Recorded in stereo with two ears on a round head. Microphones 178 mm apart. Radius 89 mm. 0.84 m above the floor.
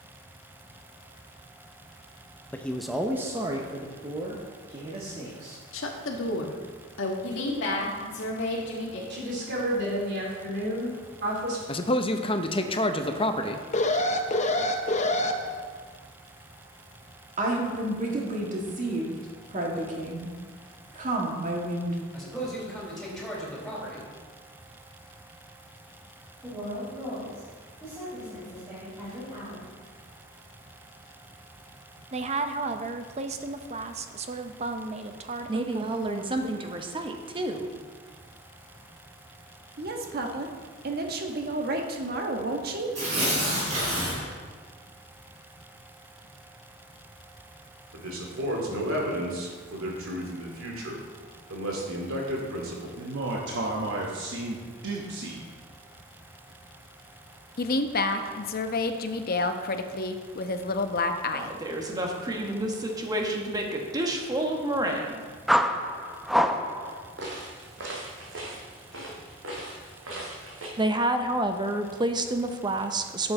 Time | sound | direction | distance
2.5 | a man speaking | 10° left (ahead or behind) | 0.6 m
5.7 | a woman speaking | 70° left (ahead or behind) | 1.3 m
7.2 | a woman speaking | 65° left (ahead or behind) | 2.0 m
9.1 | a woman speaking | 60° right (ahead or behind) | 3 m
11.7 | a man speaking | 25° left (ahead or behind) | 0.6 m
13.7 | an alarm | 35° left (ahead or behind) | 0.6 m
17.4 | a woman speaking | 40° right (ahead or behind) | 1.9 m
22.1 | a man speaking | centre (ahead or behind) | 3.5 m
26.4 | a woman speaking | 15° right (ahead or behind) | 4.5 m
32.1 | a woman speaking | 35° right (ahead or behind) | 0.6 m
35.5 | a woman speaking | 25° right (ahead or behind) | 0.9 m
39.8 | a woman speaking | 50° right (ahead or behind) | 1.2 m
43.0 | tearing paper | 35° right (ahead or behind) | 4.5 m
47.9 | a man speaking | 75° right (ahead or behind) | 2.5 m
53.0 | a man speaking | 60° right (ahead or behind) | 1.1 m
57.6 | a woman speaking | 50° left (ahead or behind) | 0.7 m
61.3 | a woman speaking | 20° right (ahead or behind) | 1.3 m
65.5 | a whoosh | centre (ahead or behind) | 0.5 m
67.2 | footsteps | 60° right (ahead or behind) | 2.0 m
70.8 | a woman speaking | 20° right (ahead or behind) | 0.6 m